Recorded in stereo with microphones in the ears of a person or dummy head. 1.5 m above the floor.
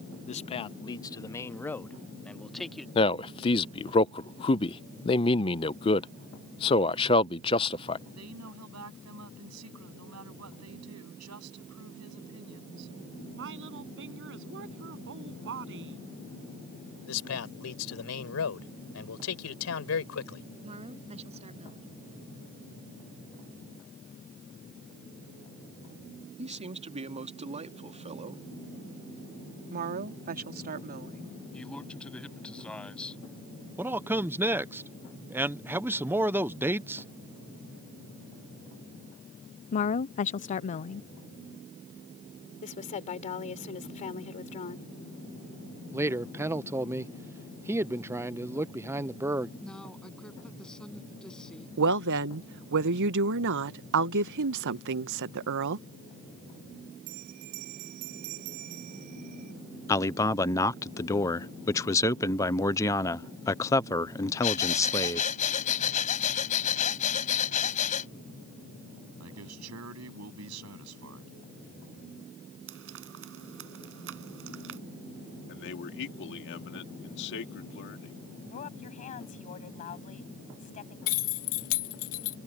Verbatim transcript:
This path leads to the main road, and will take you... Now, if these be Rokurukubi, they mean me no good, so I shall be justified. They know he'll back them up in secret no matter what they do, just to prove his opinions. My little finger is worth her whole body. This path leads to the main road, and will take you to town very quickly. Tomorrow, I shall start building. He seems to be a most delightful fellow. Tomorrow, I shall start mowing. He looked into the hypnotist's eyes. What all comes next? And have we some more of those dates? Tomorrow, I shall start mowing. This was said by Dolly as soon as the family had withdrawn. Later, Pennell told me he had been trying to look behind the berg. Now, Agrippa, the son of the deceased. Well then, whether you do or not, I'll give him something, said the Earl. Ali Baba knocked at the door, which was opened by Morgiana, a clever, intelligent slave. I guess Charity will be satisfied. And they were equally eminent in sacred learning. Throw up your hands, he ordered loudly, stepping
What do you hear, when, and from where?
0.2 s a man speaking: 40° left (ahead or behind); by 2.9 s 5° left (ahead or behind)
3.0 s a man speaking: 30° left (ahead or behind)
8.1 s a woman speaking: 90° right
13.4 s a woman speaking: 65° right (ahead or behind)
17.1 s a man speaking: 85° left
20.6 s a woman speaking: 35° right (ahead or behind)
26.4 s a man speaking: 30° right (ahead or behind)
29.7 s a woman speaking: 45° right (ahead or behind)
31.5 s a man speaking: 5° left (ahead or behind)
33.8 s a man speaking: 10° right (ahead or behind)
39.7 s a woman speaking: 40° left (ahead or behind)
42.6 s a woman speaking: 40° left (ahead or behind)
45.9 s a man speaking: 15° right (ahead or behind)
49.6 s a woman speaking: 5° left (ahead or behind)
51.8 s a woman speaking: 65° right (ahead or behind)
57.1 s a bell: 80° right
59.9 s a man speaking: 15° left (ahead or behind)
64.4 s breathing: 40° left (ahead or behind)
69.2 s a man speaking: 80° right
72.7 s frying: 60° right (ahead or behind)
75.5 s a man speaking: 65° left (ahead or behind)
78.5 s a woman speaking: 40° left (ahead or behind)
81.1 s keys jangling: 45° left (ahead or behind)